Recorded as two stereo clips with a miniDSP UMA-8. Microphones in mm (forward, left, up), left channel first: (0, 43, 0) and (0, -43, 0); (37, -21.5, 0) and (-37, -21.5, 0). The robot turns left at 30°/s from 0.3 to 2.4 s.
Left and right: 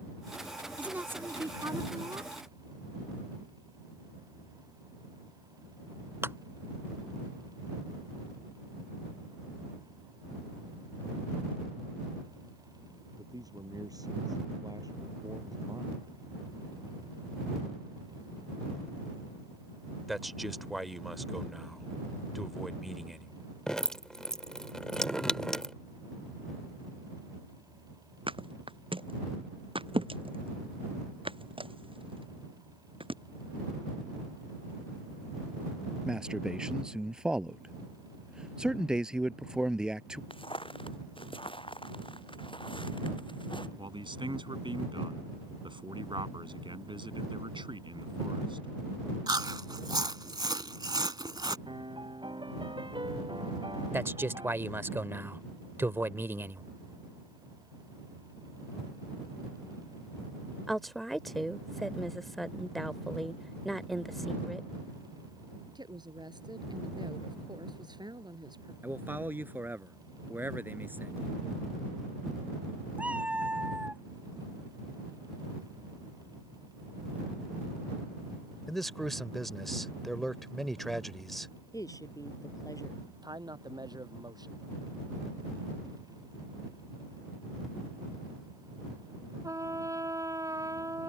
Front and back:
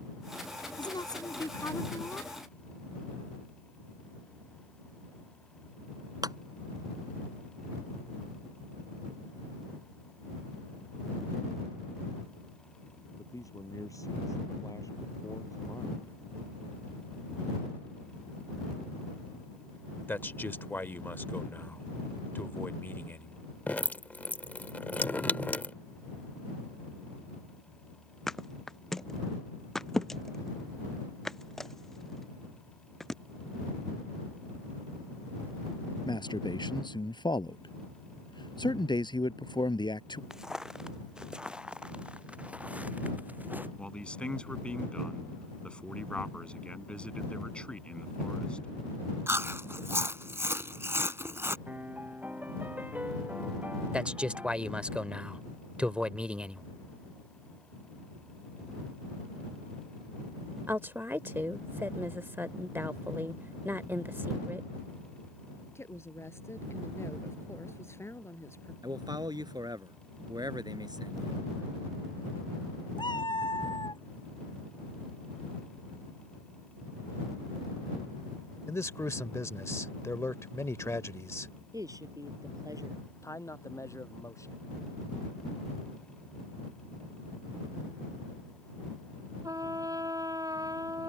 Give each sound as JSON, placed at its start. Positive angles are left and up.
{"t": 0.8, "sound": "a woman speaking", "azimuth_deg": -15}
{"t": 6.2, "sound": "a clap", "azimuth_deg": -150}
{"t": 13.2, "sound": "a man speaking", "azimuth_deg": -45}
{"t": 20.1, "sound": "a man speaking", "azimuth_deg": 0}
{"t": 23.7, "sound": "dripping", "azimuth_deg": 20}
{"t": 28.3, "sound": "a thud", "azimuth_deg": -85}
{"t": 36.0, "sound": "a man speaking", "azimuth_deg": -5}
{"t": 40.3, "sound": "footsteps", "azimuth_deg": 95}
{"t": 43.8, "sound": "a man speaking", "azimuth_deg": -75}
{"t": 49.3, "sound": "chewing", "azimuth_deg": -125}
{"t": 51.7, "sound": "a piano", "azimuth_deg": -110}
{"t": 53.9, "sound": "a man speaking", "azimuth_deg": -120}
{"t": 60.7, "sound": "a woman speaking", "azimuth_deg": 180}
{"t": 65.8, "sound": "a woman speaking", "azimuth_deg": -55}
{"t": 68.8, "sound": "a man speaking", "azimuth_deg": -155}
{"t": 73.0, "sound": "a cat meowing", "azimuth_deg": -15}
{"t": 78.7, "sound": "a man speaking", "azimuth_deg": 5}
{"t": 81.7, "sound": "a woman speaking", "azimuth_deg": 140}
{"t": 83.2, "sound": "a man speaking", "azimuth_deg": -50}
{"t": 89.4, "sound": "a trumpet", "azimuth_deg": -140}